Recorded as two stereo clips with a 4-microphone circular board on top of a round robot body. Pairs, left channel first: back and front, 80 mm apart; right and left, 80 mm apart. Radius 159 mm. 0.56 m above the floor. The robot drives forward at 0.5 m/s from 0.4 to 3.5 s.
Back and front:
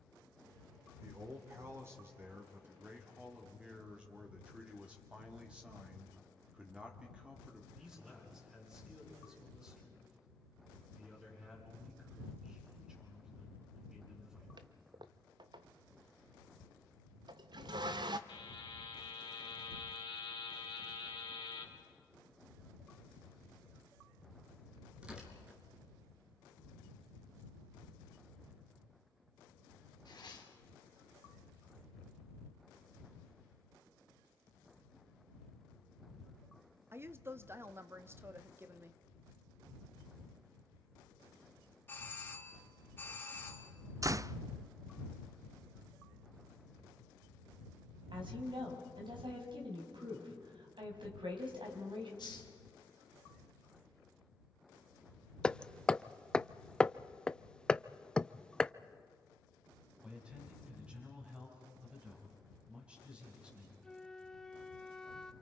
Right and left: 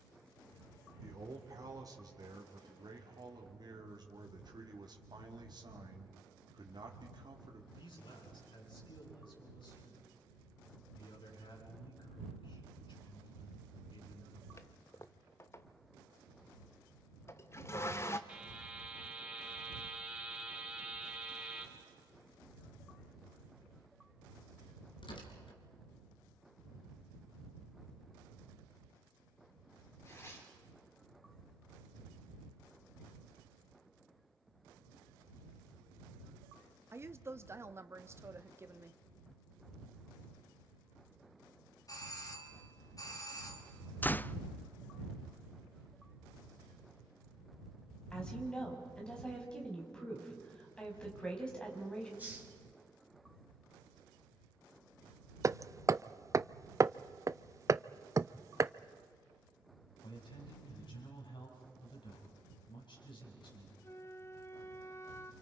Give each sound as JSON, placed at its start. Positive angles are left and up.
{"t": 1.0, "sound": "a man speaking", "azimuth_deg": 45, "distance_m": 3.0}
{"t": 7.8, "sound": "a man speaking", "azimuth_deg": -80, "distance_m": 9.5}
{"t": 14.6, "sound": "a toilet flushing", "azimuth_deg": -30, "distance_m": 0.6}
{"t": 18.3, "sound": "a buzzer", "azimuth_deg": 165, "distance_m": 3.5}
{"t": 25.0, "sound": "tearing paper", "azimuth_deg": -80, "distance_m": 3.0}
{"t": 30.1, "sound": "tearing paper", "azimuth_deg": -150, "distance_m": 3.5}
{"t": 36.9, "sound": "a woman speaking", "azimuth_deg": 45, "distance_m": 1.2}
{"t": 41.9, "sound": "a doorbell", "azimuth_deg": -120, "distance_m": 3.0}
{"t": 44.0, "sound": "a door slam", "azimuth_deg": -30, "distance_m": 0.5}
{"t": 48.1, "sound": "a woman speaking", "azimuth_deg": -10, "distance_m": 4.5}
{"t": 52.2, "sound": "a hiss", "azimuth_deg": 160, "distance_m": 2.5}
{"t": 55.4, "sound": "hammering", "azimuth_deg": 105, "distance_m": 0.6}
{"t": 60.0, "sound": "a man speaking", "azimuth_deg": -80, "distance_m": 5.5}
{"t": 63.8, "sound": "a flute", "azimuth_deg": -100, "distance_m": 1.0}